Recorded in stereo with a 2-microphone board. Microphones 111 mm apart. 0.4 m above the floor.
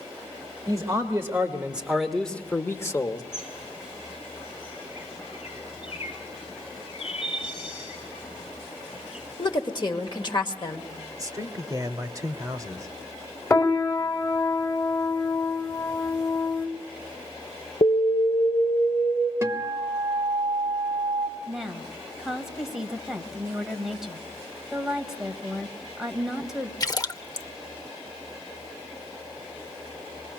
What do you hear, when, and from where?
0.7 s a man speaking: 35° right (ahead or behind), 1.6 m; by 3.2 s 35° left (ahead or behind), 1.2 m
3.3 s a bird: 60° left (ahead or behind), 2.5 m
9.4 s a woman speaking: 45° left (ahead or behind), 1.6 m
11.2 s a man speaking: 30° right (ahead or behind), 1.1 m
13.5 s a piano: 25° left (ahead or behind), 1.4 m
17.8 s an alarm: 60° left (ahead or behind), 1.9 m
19.4 s a guitar: 25° right (ahead or behind), 1.1 m
21.5 s a woman speaking: 5° right (ahead or behind), 1.8 m
26.8 s a splash: 35° left (ahead or behind), 0.7 m